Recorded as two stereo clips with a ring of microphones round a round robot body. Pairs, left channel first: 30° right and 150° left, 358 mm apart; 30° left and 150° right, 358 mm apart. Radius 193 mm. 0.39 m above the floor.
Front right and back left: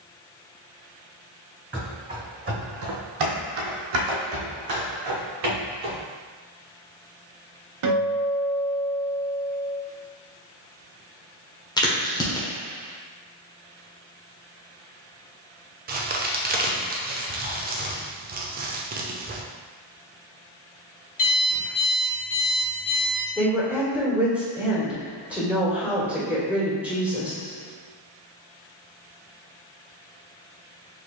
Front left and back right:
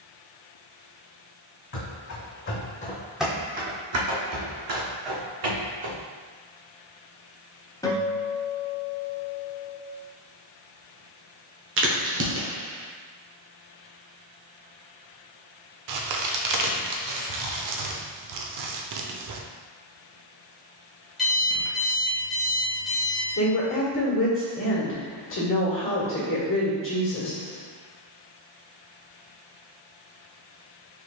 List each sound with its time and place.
1.7 s running footsteps: 65° left, 1.6 m; by 6.0 s 165° right, 2.5 m
7.8 s a guitar: 110° left, 0.8 m
11.8 s a crack: 105° right, 1.0 m
15.9 s a crack: 150° right, 0.6 m
21.2 s an alarm clock: 60° right, 1.3 m
23.4 s a woman speaking: 65° left, 1.6 m